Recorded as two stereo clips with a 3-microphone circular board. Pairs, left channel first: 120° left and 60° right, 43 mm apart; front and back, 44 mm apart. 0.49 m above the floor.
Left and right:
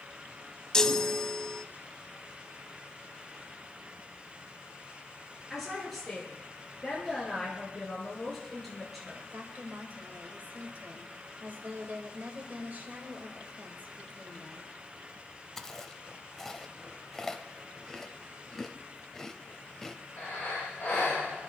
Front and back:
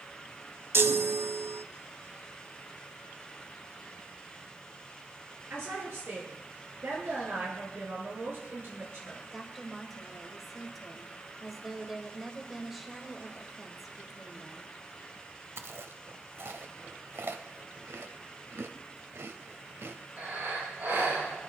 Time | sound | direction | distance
0.7 | a chime | 160° right | 0.6 m
5.5 | a woman speaking | 150° right | 7.5 m
9.3 | a woman speaking | 95° right | 2 m
15.6 | chewing | 155° right | 0.8 m
20.2 | breathing | straight behind | 9 m